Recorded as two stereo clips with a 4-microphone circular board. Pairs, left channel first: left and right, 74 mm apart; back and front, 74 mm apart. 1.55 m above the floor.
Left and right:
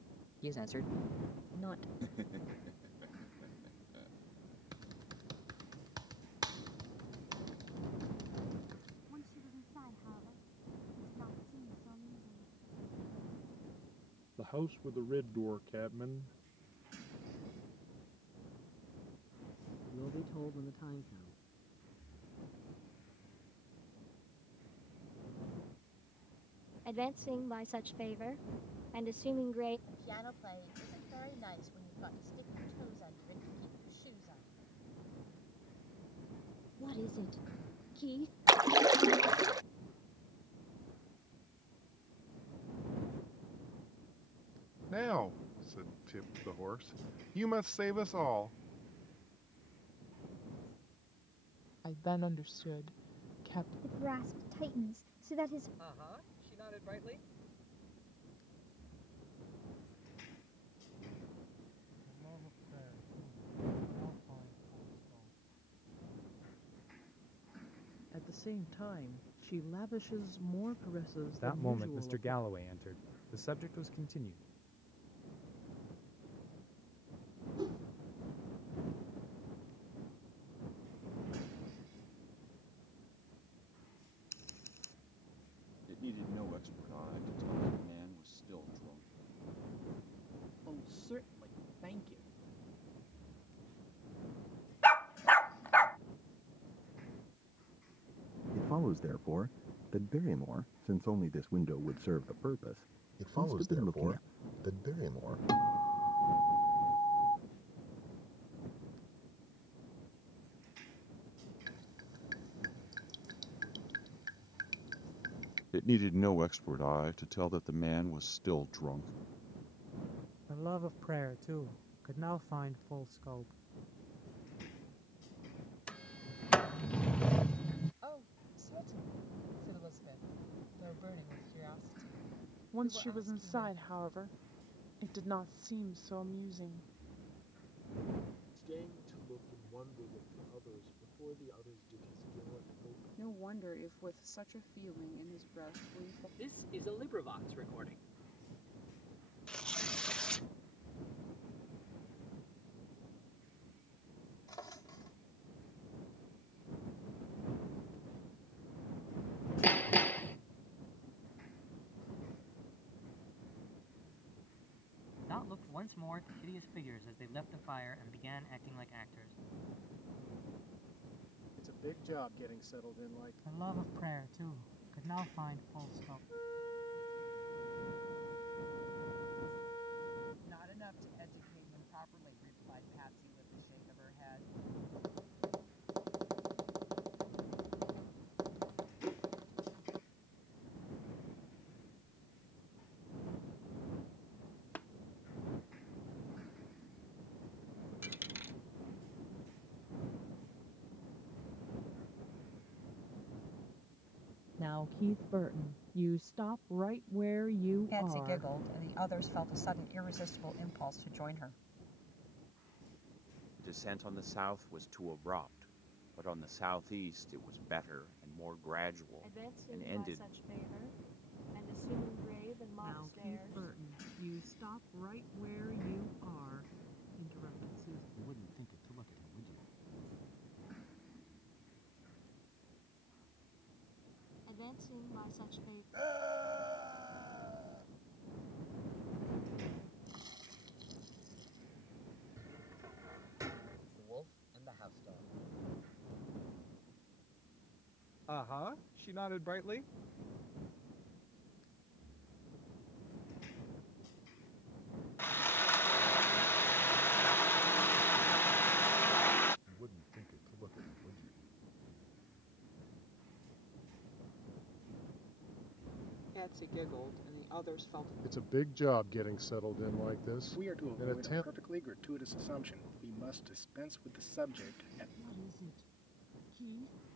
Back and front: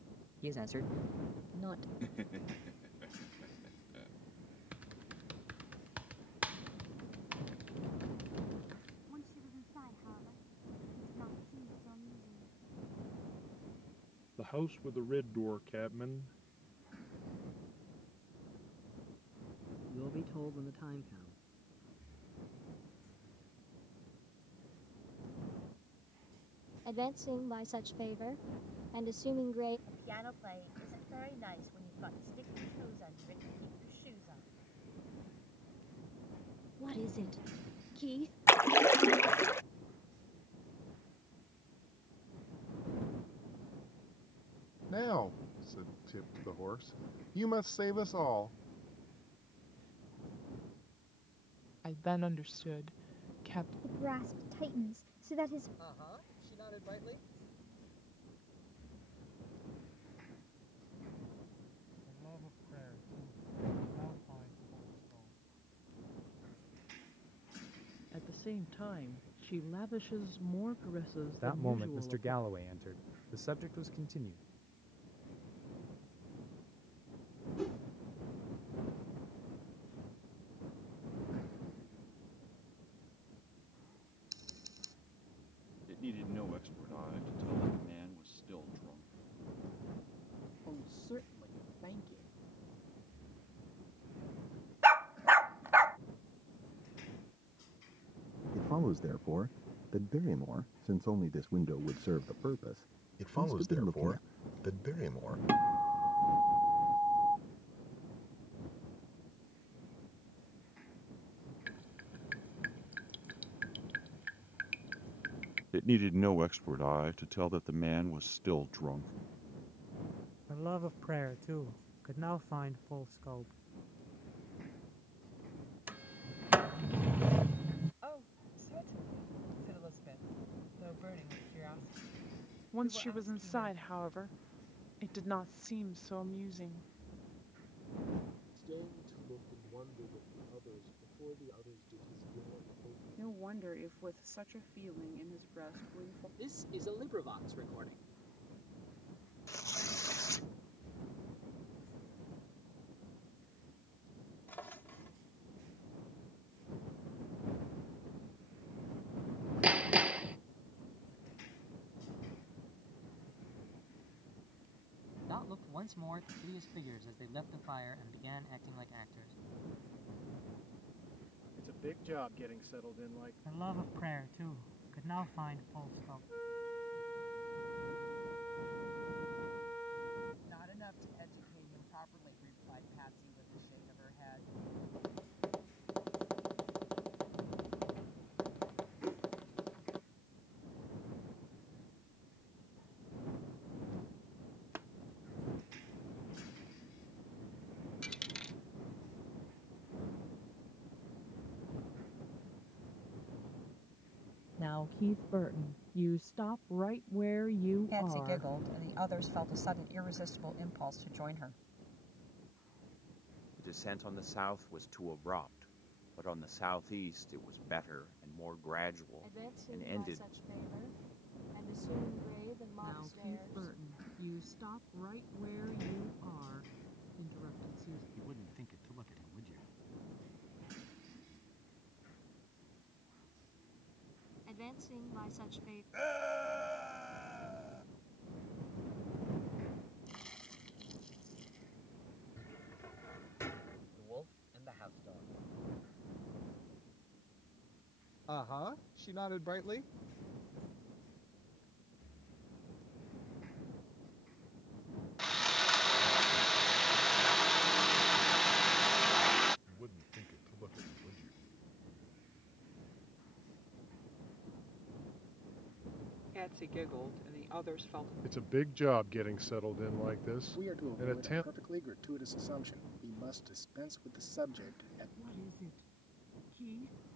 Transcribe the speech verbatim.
Yes, answered. Not. Once she was inside, however, he did not seem so amusing. The house with the red door, cabman. You'll be told when the time comes. Advancing by such favor, and assuming great... Piano playing isn't very nice when you've got to stick your toes under it to keep your shoes on. What is it? Keith? Now, said Tip the horse, you must save us all. I then understood. Captain... The grasp tightens, so that his... Uh-huh. She nodded brightly. The love of prayer, too, now finds full scope. At the same time, she lavishes more caresses than usual. That moment, Mister Galloway entered. The subject was continued. It needed no expert eye to tell the man was still drunk. Oh, certainly. Thank you. It follows, therefore, that Barrymore, since only this window would serve the purpose, it follows, therefore, that Barrymore... It needed no expert eye to tell that the man was still drunk. Her love of prayer, too, could now find full scope. Oh, certainly, said Elizabeth, though burning with curiosity. Once we she was inside, her. however, it did not seem so amusing. Staying to look in wonder at the others before the others did his door open. No wonder if with such a feeling in his breast grief... This is a LibriVox recording. Dot looked once more at the hideous figures as they left the fire and began acting like actors. It's a big job getting settled in like... Her love of prayer, too, could now find full scope. Not enough to educate him properly, replied Patsy with a shake of her head. Now, Keith Burton, you stop right where you Patsy are. Patsy giggled, and the others felt a sudden irresistible impulse to join her. The descent on the south was too abrupt, but on the southeast it was better and more gradual, Advancing and ended... by such favor, and assuming grave and mock Now, stares. Keith Burton, you stop right where you are, interrupted Susan. You wouldn't think it to look at him, would you? Advancing by such faith. The wolf and the house dog. Uh-huh, she nodded brightly. You wouldn't think it to look at him, would you? Patsy giggled, and the others felt... It's a big job getting settled in like this. We are to avoid attempt... a perfectly gratuitous assumption. We must dispense with the subject at... What is it? Keith?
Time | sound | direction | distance
0.4 | a man speaking | 55° left | ?
2.0 | laughter | 105° right | ?
4.7 | typing on a keyboard | 70° right | ?
9.1 | a woman speaking | 50° right | ?
14.4 | a man speaking | 100° right | ?
19.9 | a man speaking | 80° left | ?
26.9 | a woman speaking | 20° right | ?
29.9 | a woman speaking | 55° left | ?
36.8 | a woman speaking | 100° left | ?
38.5 | a splash | 125° right | ?
44.9 | a man speaking | 165° right | ?
51.8 | a woman speaking | 100° left | ?
53.8 | a woman speaking | 45° right | ?
55.8 | a woman speaking | 160° right | ?
62.1 | a man speaking | 100° right | ?
68.1 | a woman speaking | 120° left | ?
71.3 | a man speaking | 40° left | ?
77.6 | a whoosh | 95° right | ?
84.3 | scissors | 35° left | ?
85.9 | a man speaking | 70° right | ?
90.7 | a woman speaking | 175° right | ?
94.8 | a dog barking | 40° left | ?
98.5 | a man speaking | 30° right | ?
103.2 | a man speaking | 95° right | ?
105.5 | a guitar | 65° left | ?
111.7 | dripping | 70° right | ?
115.7 | a man speaking | 55° left | ?
120.5 | a man speaking | 55° right | ?
125.9 | a sliding door | 35° left | ?
128.0 | a woman speaking | 60° right | ?
132.7 | a woman speaking | 95° right | ?
138.6 | a man speaking | 5° left | ?
143.2 | a woman speaking | 55° left | ?
146.4 | a man speaking | 20° left | ?
149.5 | tearing paper | 165° left | ?
154.5 | a drawer | 120° left | ?
159.6 | hammering | 55° left | ?
165.3 | a man speaking | 25° left | ?
171.6 | a man speaking | 70° left | ?
173.4 | a man speaking | 65° right | ?
176.3 | a flute | 110° left | ?
180.4 | a woman speaking | 135° right | ?
184.9 | tapping | 105° right | ?
189.0 | a whoosh | 40° right | ?
194.8 | tapping | 35° left | ?
198.0 | a dropped coin | 110° right | ?
204.6 | a woman speaking | 130° right | ?
207.9 | a woman speaking | 45° left | ?
213.6 | a man speaking | 135° right | ?
219.2 | a woman speaking | 35° right | ?
222.8 | a woman speaking | 35° right | ?
228.2 | a man speaking | 90° left | ?
234.5 | a woman speaking | 90° left | ?
235.9 | a shout | 90° right | ?
240.1 | a crack | 100° right | ?
242.4 | a cupboard door | 130° right | ?
244.0 | a man speaking | 65° right | ?
248.3 | a woman speaking | 150° left | ?
255.2 | sawing | 100° left | ?
259.7 | a man speaking | 75° right | ?
266.3 | a woman speaking | 75° left | ?
268.2 | a man speaking | 75° left | ?
270.4 | a man speaking | 20° right | ?
275.2 | a woman speaking | 65° right | ?